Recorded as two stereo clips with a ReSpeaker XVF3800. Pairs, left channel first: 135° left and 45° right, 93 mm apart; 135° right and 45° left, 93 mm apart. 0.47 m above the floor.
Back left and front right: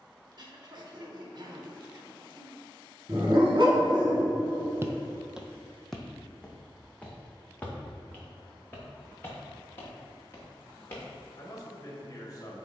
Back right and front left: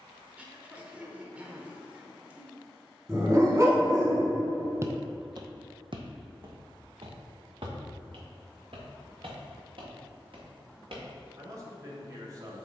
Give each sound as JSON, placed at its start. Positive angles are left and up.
{"t": 0.2, "sound": "throat clearing", "azimuth_deg": -25, "distance_m": 0.8}
{"t": 3.1, "sound": "a dog barking", "azimuth_deg": -10, "distance_m": 1.7}
{"t": 4.8, "sound": "footsteps", "azimuth_deg": 5, "distance_m": 0.5}
{"t": 11.4, "sound": "a man speaking", "azimuth_deg": 90, "distance_m": 1.8}